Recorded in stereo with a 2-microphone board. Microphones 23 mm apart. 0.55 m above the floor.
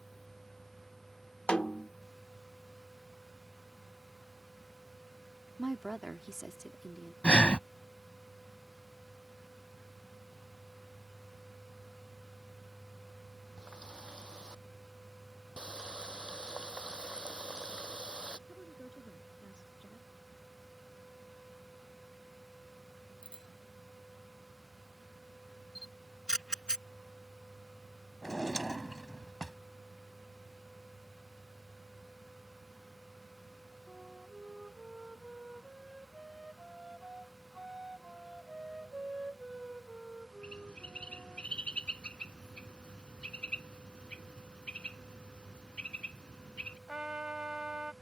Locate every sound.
1.5 s a snare drum: 55° left (ahead or behind)
5.6 s a woman speaking: 15° right (ahead or behind)
7.2 s breathing: 75° left (ahead or behind)
13.6 s a running tap: 45° right (ahead or behind)
18.5 s a woman speaking: 35° right (ahead or behind)
23.2 s a bicycle bell: 80° left
25.8 s a camera shutter: 45° left (ahead or behind)
28.2 s a drawer: 20° left (ahead or behind)
33.9 s a flute: 65° right (ahead or behind)
40.4 s a bird: 65° left (ahead or behind)
46.9 s a trumpet: 50° right (ahead or behind)